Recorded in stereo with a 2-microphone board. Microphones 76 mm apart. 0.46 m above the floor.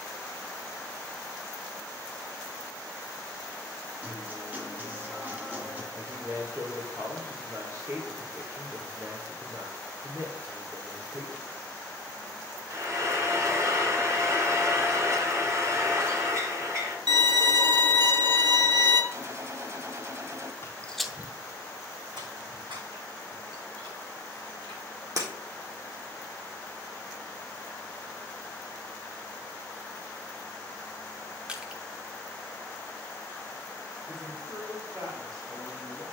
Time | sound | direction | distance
4.0 | a guitar | 25° right (ahead or behind) | 1.7 m
5.9 | a man speaking | 40° right (ahead or behind) | 1.6 m
12.7 | frying | 45° right (ahead or behind) | 2.5 m
17.1 | a violin | 70° right (ahead or behind) | 1.7 m
19.1 | a gunshot | 40° right (ahead or behind) | 0.8 m
20.6 | footsteps | 35° left (ahead or behind) | 1.0 m
25.2 | breaking glass | 45° right (ahead or behind) | 4 m
31.5 | crushing | 10° right (ahead or behind) | 1.3 m
34.1 | a man speaking | 45° right (ahead or behind) | 4 m